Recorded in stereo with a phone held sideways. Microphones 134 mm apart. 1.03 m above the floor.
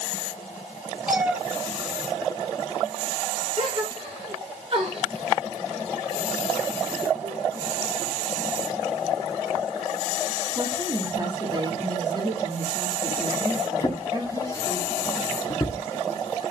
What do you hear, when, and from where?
1.1 s a cat meowing: 10° right (ahead or behind), 1.3 m
3.6 s a gasp: 45° right (ahead or behind), 4.5 m
10.5 s a woman speaking: 30° right (ahead or behind), 2.5 m
13.8 s a drawer: 25° left (ahead or behind), 1.5 m